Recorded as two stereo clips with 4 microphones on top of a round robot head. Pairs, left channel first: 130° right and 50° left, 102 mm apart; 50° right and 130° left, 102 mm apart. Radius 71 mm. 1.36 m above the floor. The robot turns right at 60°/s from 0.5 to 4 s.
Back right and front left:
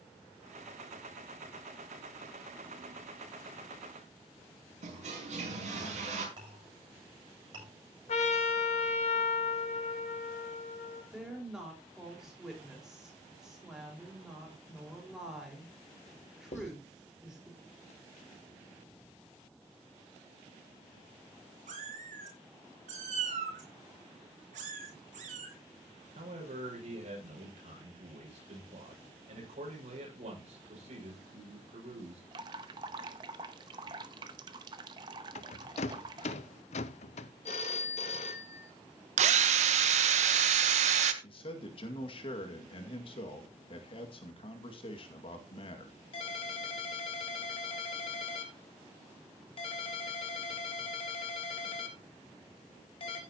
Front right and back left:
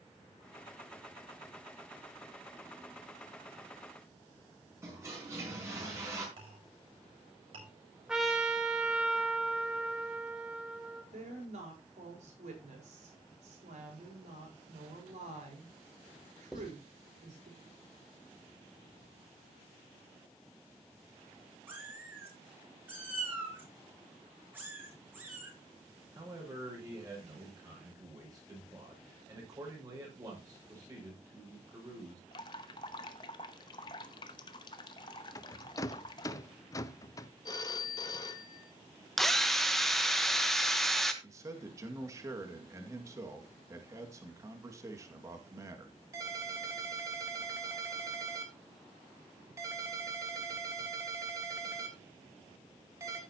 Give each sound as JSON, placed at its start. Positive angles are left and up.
{"t": 4.8, "sound": "a toilet flushing", "azimuth_deg": 65, "distance_m": 4.5}
{"t": 6.4, "sound": "a clink", "azimuth_deg": 95, "distance_m": 9.0}
{"t": 8.1, "sound": "a trumpet", "azimuth_deg": -145, "distance_m": 2.5}
{"t": 11.1, "sound": "a woman speaking", "azimuth_deg": 135, "distance_m": 5.5}
{"t": 16.5, "sound": "writing", "azimuth_deg": -140, "distance_m": 4.0}
{"t": 21.7, "sound": "a cat meowing", "azimuth_deg": 60, "distance_m": 4.5}
{"t": 26.1, "sound": "a man speaking", "azimuth_deg": 75, "distance_m": 6.0}
{"t": 32.3, "sound": "dripping", "azimuth_deg": 0, "distance_m": 0.9}
{"t": 35.4, "sound": "a rattle", "azimuth_deg": -110, "distance_m": 0.7}
{"t": 37.5, "sound": "a phone ringing", "azimuth_deg": -105, "distance_m": 1.1}
{"t": 39.2, "sound": "a drill", "azimuth_deg": 40, "distance_m": 1.2}
{"t": 41.2, "sound": "a man speaking", "azimuth_deg": -165, "distance_m": 2.0}
{"t": 46.1, "sound": "a ringtone", "azimuth_deg": -165, "distance_m": 3.5}